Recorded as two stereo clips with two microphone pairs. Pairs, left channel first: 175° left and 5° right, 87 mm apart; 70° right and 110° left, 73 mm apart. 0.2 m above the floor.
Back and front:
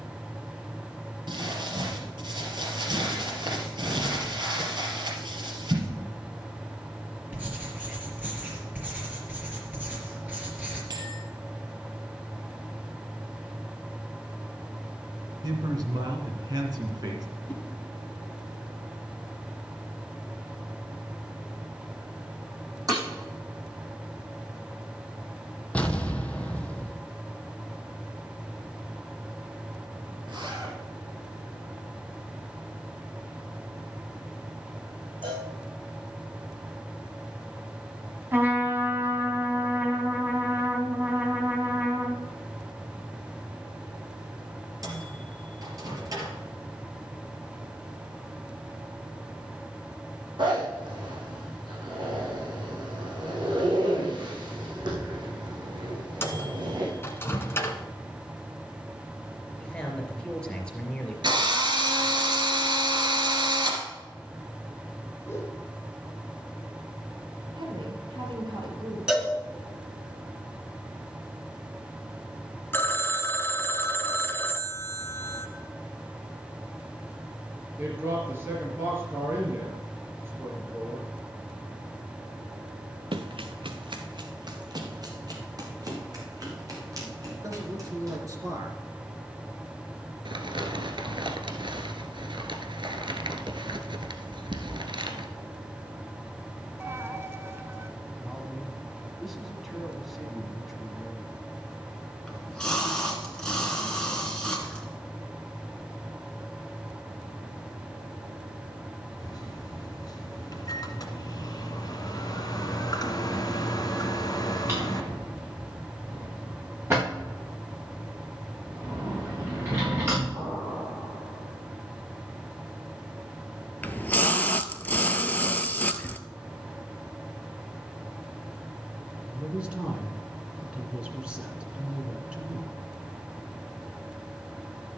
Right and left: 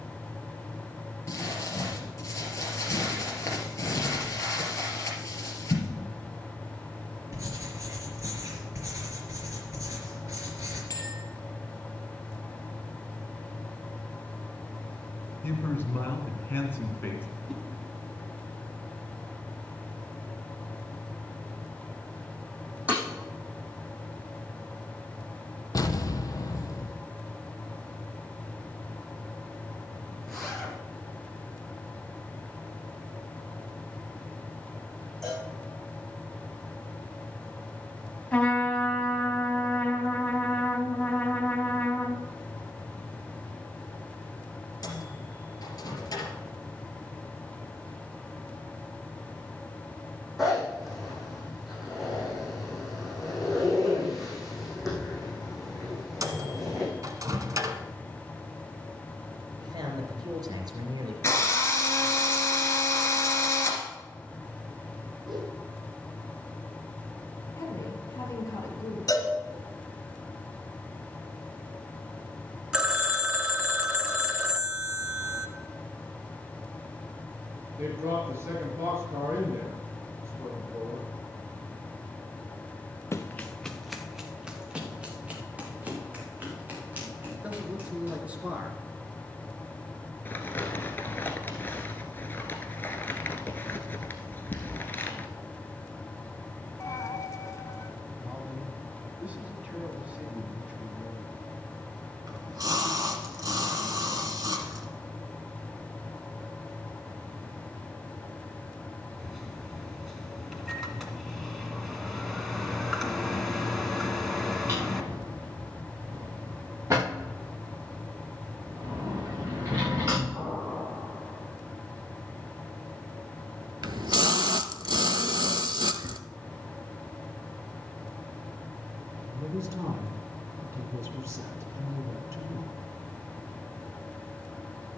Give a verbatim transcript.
Give her a smile and handsome face. Found that the fuel tanks were nearly They dropped the second boxcar in there, explained Fuller. Doesn't look to me like a spark. Mullen, this is a terrible city in which we live. It was time. The tables were set, and they went to work.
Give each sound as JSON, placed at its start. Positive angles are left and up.
{"t": 1.3, "sound": "crumpling", "azimuth_deg": -25, "distance_m": 4.0}
{"t": 7.3, "sound": "writing", "azimuth_deg": 65, "distance_m": 4.5}
{"t": 10.9, "sound": "a bell", "azimuth_deg": -40, "distance_m": 3.5}
{"t": 15.4, "sound": "a man speaking", "azimuth_deg": -20, "distance_m": 2.5}
{"t": 17.5, "sound": "a whoosh", "azimuth_deg": -155, "distance_m": 1.5}
{"t": 22.9, "sound": "breaking glass", "azimuth_deg": 40, "distance_m": 6.0}
{"t": 25.7, "sound": "an explosion", "azimuth_deg": -110, "distance_m": 1.0}
{"t": 30.2, "sound": "a zipper", "azimuth_deg": 15, "distance_m": 4.5}
{"t": 35.2, "sound": "a cowbell", "azimuth_deg": 15, "distance_m": 5.5}
{"t": 38.3, "sound": "a trumpet", "azimuth_deg": -30, "distance_m": 1.6}
{"t": 44.8, "sound": "a microwave", "azimuth_deg": -45, "distance_m": 3.5}
{"t": 50.4, "sound": "a zipper", "azimuth_deg": 20, "distance_m": 6.0}
{"t": 56.2, "sound": "a microwave", "azimuth_deg": 120, "distance_m": 1.3}
{"t": 59.6, "sound": "a man speaking", "azimuth_deg": 100, "distance_m": 3.0}
{"t": 61.2, "sound": "a drill", "azimuth_deg": -25, "distance_m": 2.5}
{"t": 65.2, "sound": "a whoosh", "azimuth_deg": 115, "distance_m": 2.5}
{"t": 67.6, "sound": "a woman speaking", "azimuth_deg": -25, "distance_m": 4.0}
{"t": 69.1, "sound": "a cowbell", "azimuth_deg": -80, "distance_m": 2.5}
{"t": 72.7, "sound": "a phone ringing", "azimuth_deg": 175, "distance_m": 0.9}
{"t": 77.8, "sound": "a man speaking", "azimuth_deg": 55, "distance_m": 4.0}
{"t": 83.1, "sound": "running footsteps", "azimuth_deg": -20, "distance_m": 0.9}
{"t": 87.3, "sound": "a man speaking", "azimuth_deg": 40, "distance_m": 2.5}
{"t": 90.2, "sound": "crumpling", "azimuth_deg": -10, "distance_m": 1.2}
{"t": 96.8, "sound": "a dropped coin", "azimuth_deg": -55, "distance_m": 0.9}
{"t": 98.2, "sound": "a man speaking", "azimuth_deg": 85, "distance_m": 1.7}
{"t": 102.3, "sound": "a splash", "azimuth_deg": 95, "distance_m": 2.0}
{"t": 109.2, "sound": "a microwave", "azimuth_deg": -165, "distance_m": 1.8}
{"t": 114.7, "sound": "a drawer", "azimuth_deg": 55, "distance_m": 6.0}
{"t": 120.3, "sound": "an explosion", "azimuth_deg": 15, "distance_m": 7.0}
{"t": 123.8, "sound": "a splash", "azimuth_deg": 110, "distance_m": 0.6}
{"t": 129.3, "sound": "a man speaking", "azimuth_deg": 70, "distance_m": 2.0}